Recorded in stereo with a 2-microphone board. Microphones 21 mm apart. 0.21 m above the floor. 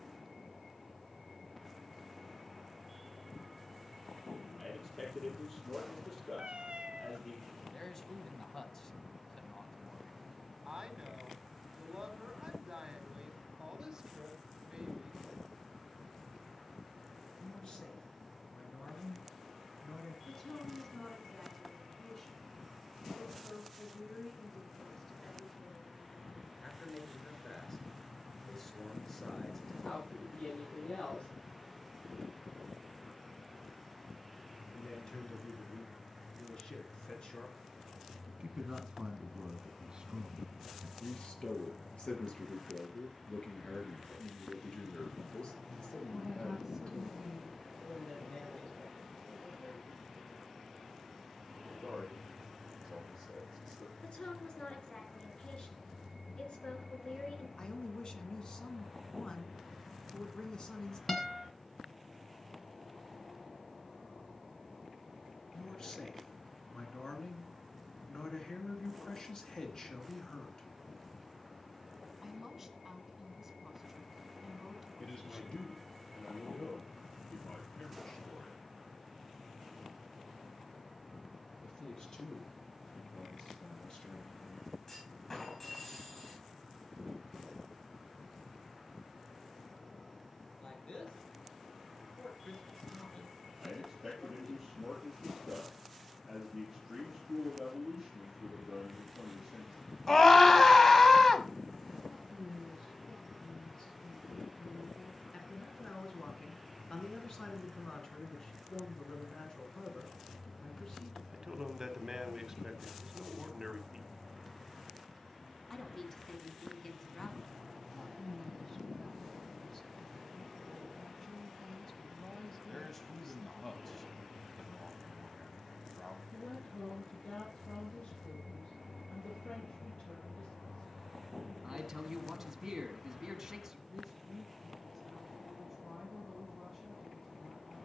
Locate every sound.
4.6 s a man speaking: 15° left (ahead or behind), 6 m
6.4 s a cat meowing: 70° right (ahead or behind), 0.5 m
7.7 s a man speaking: 30° left (ahead or behind), 1.1 m
10.7 s a woman speaking: 30° right (ahead or behind), 1.2 m
17.4 s a man speaking: 50° left (ahead or behind), 4 m
20.2 s a woman speaking: 40° left (ahead or behind), 2.5 m
26.6 s a man speaking: 30° left (ahead or behind), 3 m
29.8 s a woman speaking: 75° left (ahead or behind), 5.5 m
34.7 s a man speaking: 50° left (ahead or behind), 3 m
38.4 s a man speaking: 45° right (ahead or behind), 1.7 m
41.0 s a man speaking: 70° left (ahead or behind), 4 m
46.1 s a woman speaking: centre (ahead or behind), 1.6 m
47.6 s a man speaking: 55° left (ahead or behind), 5 m
51.8 s a man speaking: 45° left (ahead or behind), 6 m
54.0 s a woman speaking: 65° left (ahead or behind), 3.5 m
57.6 s a man speaking: 50° left (ahead or behind), 1.8 m
61.1 s a guitar: 10° left (ahead or behind), 1.3 m
65.5 s a man speaking: 45° left (ahead or behind), 2.5 m
72.2 s a woman speaking: 5° right (ahead or behind), 1.9 m
75.0 s a man speaking: 50° left (ahead or behind), 4 m
81.6 s a man speaking: 40° left (ahead or behind), 4.5 m
84.9 s a clunk: 30° left (ahead or behind), 3.5 m
90.6 s a man speaking: 55° left (ahead or behind), 3.5 m
93.6 s a man speaking: centre (ahead or behind), 5 m
100.1 s a scream: 25° left (ahead or behind), 1.1 m
102.0 s a woman speaking: 30° left (ahead or behind), 3.5 m
105.3 s a man speaking: 35° left (ahead or behind), 3 m
111.3 s a man speaking: 25° right (ahead or behind), 1.1 m
115.7 s a woman speaking: 30° left (ahead or behind), 1.7 m
117.9 s a woman speaking: 25° left (ahead or behind), 1.4 m
122.6 s a man speaking: 20° left (ahead or behind), 1.0 m
126.3 s a woman speaking: 70° left (ahead or behind), 6.5 m
131.6 s a man speaking: 20° right (ahead or behind), 1.4 m
133.9 s a woman speaking: 5° left (ahead or behind), 1.6 m